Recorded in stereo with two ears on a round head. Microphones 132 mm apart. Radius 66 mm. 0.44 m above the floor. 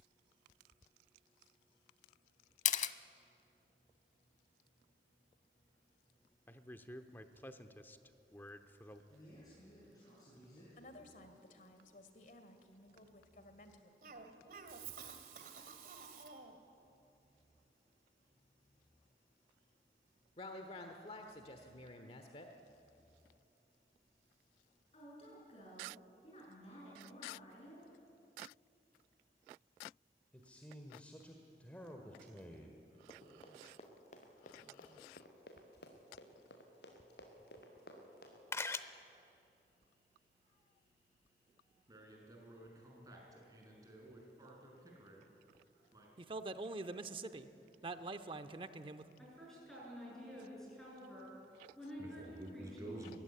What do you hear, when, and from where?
2.6 s a camera shutter: 50° left (ahead or behind), 0.7 m
6.5 s a man speaking: 15° left (ahead or behind), 0.8 m
9.1 s a man speaking: 25° left (ahead or behind), 7.5 m
10.8 s a woman speaking: 60° left (ahead or behind), 2 m
14.0 s a cough: 60° right (ahead or behind), 2.5 m
20.4 s a woman speaking: 40° left (ahead or behind), 1.2 m
24.9 s a woman speaking: 40° left (ahead or behind), 6.5 m
30.3 s a man speaking: 10° left (ahead or behind), 1.7 m
33.1 s running footsteps: 35° left (ahead or behind), 4 m; by 38.4 s 65° left (ahead or behind), 5.5 m
38.5 s a camera shutter: 20° left (ahead or behind), 0.7 m
41.9 s a man speaking: 25° right (ahead or behind), 5.5 m
46.2 s a man speaking: 35° right (ahead or behind), 0.8 m
49.2 s a woman speaking: 5° left (ahead or behind), 7.5 m
52.0 s a man speaking: 20° right (ahead or behind), 5.5 m